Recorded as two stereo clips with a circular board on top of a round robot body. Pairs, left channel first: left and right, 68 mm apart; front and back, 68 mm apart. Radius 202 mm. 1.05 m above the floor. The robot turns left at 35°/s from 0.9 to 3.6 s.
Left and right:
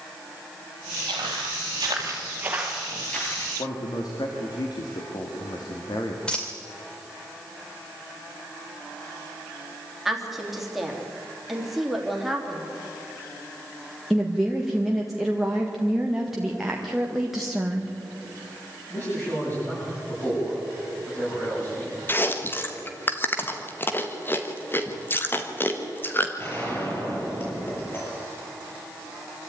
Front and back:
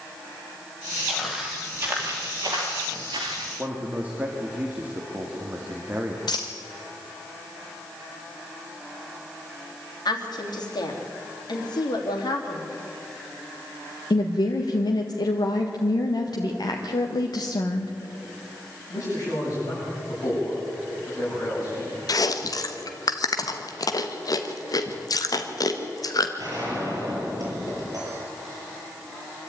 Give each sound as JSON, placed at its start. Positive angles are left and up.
{"t": 1.1, "sound": "footsteps", "azimuth_deg": -95, "distance_m": 2.5}
{"t": 3.6, "sound": "a man speaking", "azimuth_deg": 110, "distance_m": 2.0}
{"t": 6.3, "sound": "a dropped coin", "azimuth_deg": 15, "distance_m": 2.5}
{"t": 10.1, "sound": "a woman speaking", "azimuth_deg": 0, "distance_m": 3.5}
{"t": 14.1, "sound": "a woman speaking", "azimuth_deg": -5, "distance_m": 1.7}
{"t": 18.9, "sound": "a man speaking", "azimuth_deg": 40, "distance_m": 9.5}
{"t": 22.1, "sound": "chewing", "azimuth_deg": 30, "distance_m": 1.4}
{"t": 26.4, "sound": "a gunshot", "azimuth_deg": 145, "distance_m": 8.0}